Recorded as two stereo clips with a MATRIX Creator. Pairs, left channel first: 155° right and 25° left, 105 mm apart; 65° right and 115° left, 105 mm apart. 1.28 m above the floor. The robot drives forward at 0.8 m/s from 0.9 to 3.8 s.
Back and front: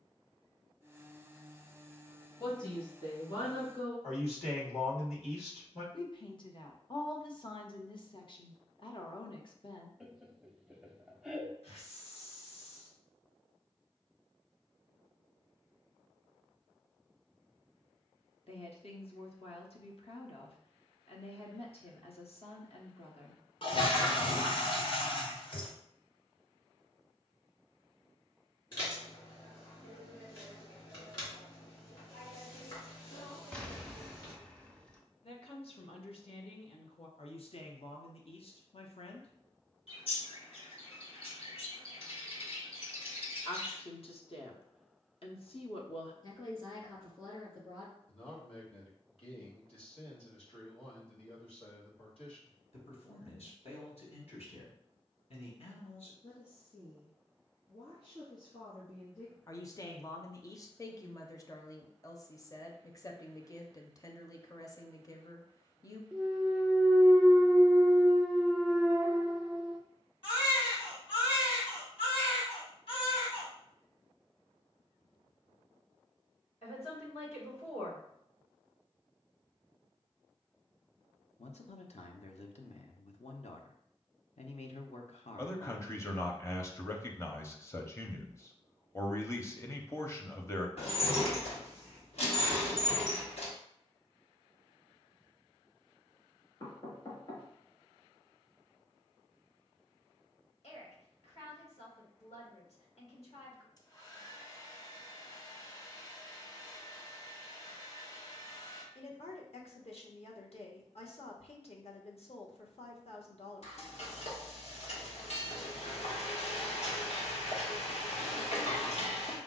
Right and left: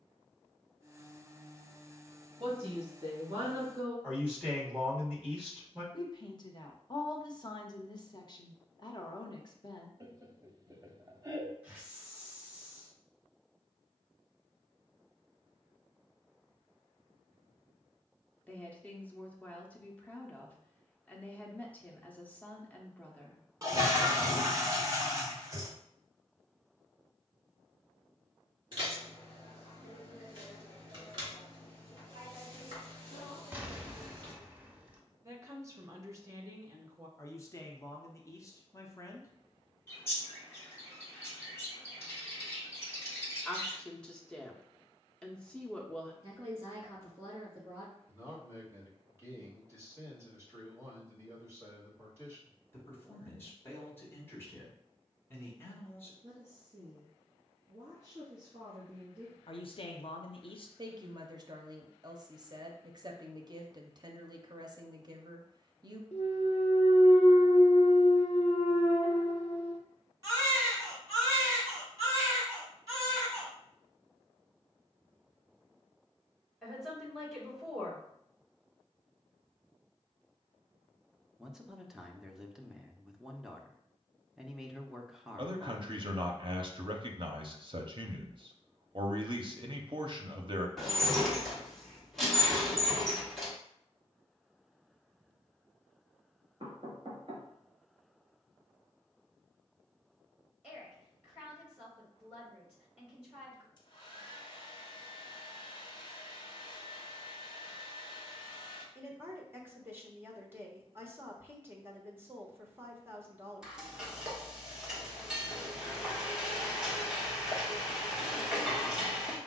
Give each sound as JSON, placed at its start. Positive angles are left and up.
{"t": 2.4, "sound": "a woman speaking", "azimuth_deg": 150, "distance_m": 1.6}
{"t": 4.0, "sound": "a man speaking", "azimuth_deg": -170, "distance_m": 1.9}
{"t": 5.9, "sound": "a woman speaking", "azimuth_deg": -115, "distance_m": 0.7}
{"t": 10.0, "sound": "laughter", "azimuth_deg": 105, "distance_m": 0.6}
{"t": 11.6, "sound": "a hiss", "azimuth_deg": -170, "distance_m": 1.1}
{"t": 18.5, "sound": "a woman speaking", "azimuth_deg": -145, "distance_m": 0.9}
{"t": 23.6, "sound": "a toilet flushing", "azimuth_deg": 170, "distance_m": 0.8}
{"t": 28.7, "sound": "dishes clattering", "azimuth_deg": 160, "distance_m": 2.0}
{"t": 33.5, "sound": "an explosion", "azimuth_deg": 145, "distance_m": 0.7}
{"t": 35.2, "sound": "a woman speaking", "azimuth_deg": 175, "distance_m": 0.9}
{"t": 37.2, "sound": "a man speaking", "azimuth_deg": -130, "distance_m": 0.6}
{"t": 39.9, "sound": "a bird", "azimuth_deg": -135, "distance_m": 1.1}
{"t": 43.5, "sound": "a woman speaking", "azimuth_deg": -150, "distance_m": 0.9}
{"t": 46.2, "sound": "a woman speaking", "azimuth_deg": 155, "distance_m": 2.5}
{"t": 48.1, "sound": "a man speaking", "azimuth_deg": 175, "distance_m": 1.9}
{"t": 52.7, "sound": "a man speaking", "azimuth_deg": -140, "distance_m": 1.5}
{"t": 56.2, "sound": "a woman speaking", "azimuth_deg": 160, "distance_m": 2.0}
{"t": 59.5, "sound": "a man speaking", "azimuth_deg": -100, "distance_m": 0.6}
{"t": 60.8, "sound": "a woman speaking", "azimuth_deg": 155, "distance_m": 0.6}
{"t": 66.1, "sound": "a clunk", "azimuth_deg": -65, "distance_m": 0.6}
{"t": 70.2, "sound": "a baby crying", "azimuth_deg": 170, "distance_m": 2.5}
{"t": 76.6, "sound": "a woman speaking", "azimuth_deg": -160, "distance_m": 1.8}
{"t": 81.4, "sound": "a man speaking", "azimuth_deg": -165, "distance_m": 0.7}
{"t": 85.4, "sound": "a man speaking", "azimuth_deg": 145, "distance_m": 0.7}
{"t": 90.8, "sound": "dishes clattering", "azimuth_deg": -155, "distance_m": 1.2}
{"t": 96.6, "sound": "knocking", "azimuth_deg": 155, "distance_m": 1.8}
{"t": 100.6, "sound": "a woman speaking", "azimuth_deg": -170, "distance_m": 2.5}
{"t": 103.8, "sound": "a hair dryer", "azimuth_deg": -110, "distance_m": 0.9}
{"t": 109.0, "sound": "a woman speaking", "azimuth_deg": 180, "distance_m": 1.0}
{"t": 113.6, "sound": "frying", "azimuth_deg": -165, "distance_m": 1.0}